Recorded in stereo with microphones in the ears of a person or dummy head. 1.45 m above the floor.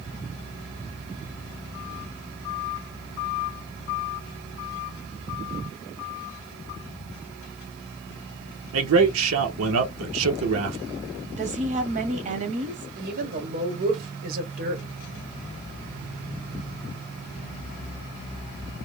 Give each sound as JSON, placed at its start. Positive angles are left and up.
{"t": 8.7, "sound": "a man speaking", "side_deg": -80, "distance_m": 0.8}
{"t": 11.4, "sound": "a woman speaking", "side_deg": -40, "distance_m": 0.7}
{"t": 13.0, "sound": "a woman speaking", "side_deg": -50, "distance_m": 1.6}